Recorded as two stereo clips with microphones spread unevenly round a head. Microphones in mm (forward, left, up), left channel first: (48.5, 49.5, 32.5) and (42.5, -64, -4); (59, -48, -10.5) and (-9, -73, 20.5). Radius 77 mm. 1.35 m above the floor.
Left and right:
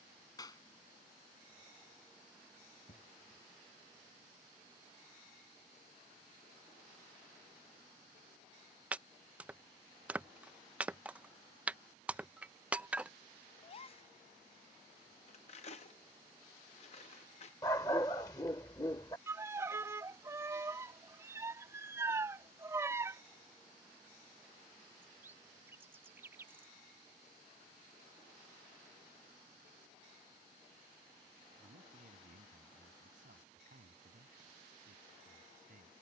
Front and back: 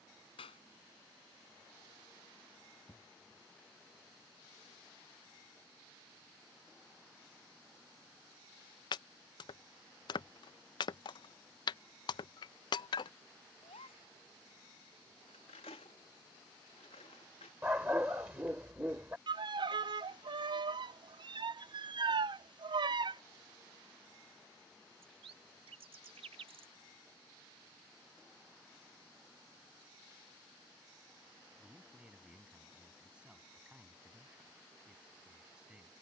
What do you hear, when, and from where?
0.4 s a clap: 30° left
2.9 s an explosion: 90° left
8.9 s chopping: 5° left
13.6 s a gasp: 65° left
15.3 s cutlery clinking: 70° left
17.6 s a dog barking: 140° left
19.3 s a violin: 135° right
25.0 s a bird: 165° right
31.6 s a man speaking: 85° right